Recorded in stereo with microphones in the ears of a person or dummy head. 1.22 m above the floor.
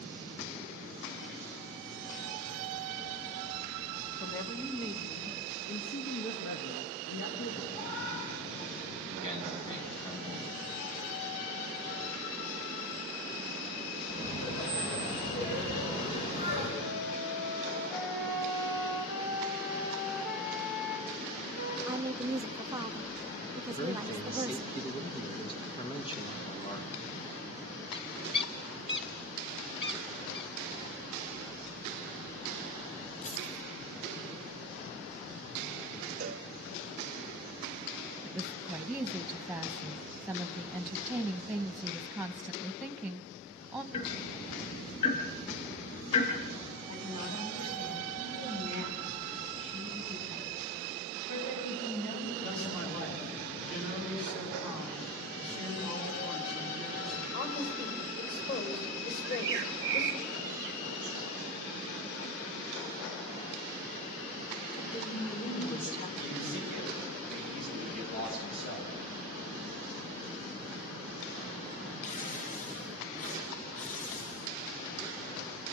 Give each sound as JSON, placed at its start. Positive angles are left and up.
{"t": 4.2, "sound": "a woman speaking", "side_deg": 15, "distance_m": 2.0}
{"t": 5.7, "sound": "a man speaking", "side_deg": 65, "distance_m": 2.0}
{"t": 7.7, "sound": "a cat meowing", "side_deg": 35, "distance_m": 7.5}
{"t": 9.1, "sound": "a man speaking", "side_deg": 25, "distance_m": 6.5}
{"t": 14.1, "sound": "laughter", "side_deg": 55, "distance_m": 7.0}
{"t": 16.8, "sound": "a flute", "side_deg": 65, "distance_m": 3.5}
{"t": 21.9, "sound": "a woman speaking", "side_deg": -20, "distance_m": 0.8}
{"t": 23.7, "sound": "a man speaking", "side_deg": 20, "distance_m": 1.9}
{"t": 27.9, "sound": "a bird", "side_deg": 35, "distance_m": 1.2}
{"t": 33.2, "sound": "a dropped coin", "side_deg": 45, "distance_m": 2.0}
{"t": 36.2, "sound": "a cowbell", "side_deg": -50, "distance_m": 1.7}
{"t": 38.2, "sound": "a woman speaking", "side_deg": 0, "distance_m": 0.8}
{"t": 43.9, "sound": "ticking", "side_deg": 50, "distance_m": 4.5}
{"t": 46.9, "sound": "a woman speaking", "side_deg": 45, "distance_m": 8.5}
{"t": 52.4, "sound": "a man speaking", "side_deg": 85, "distance_m": 9.5}
{"t": 57.3, "sound": "a woman speaking", "side_deg": 65, "distance_m": 5.0}
{"t": 59.2, "sound": "a bird", "side_deg": -65, "distance_m": 1.6}
{"t": 64.7, "sound": "a woman speaking", "side_deg": 40, "distance_m": 3.5}
{"t": 66.2, "sound": "a man speaking", "side_deg": 45, "distance_m": 8.0}
{"t": 72.0, "sound": "tearing paper", "side_deg": 50, "distance_m": 8.0}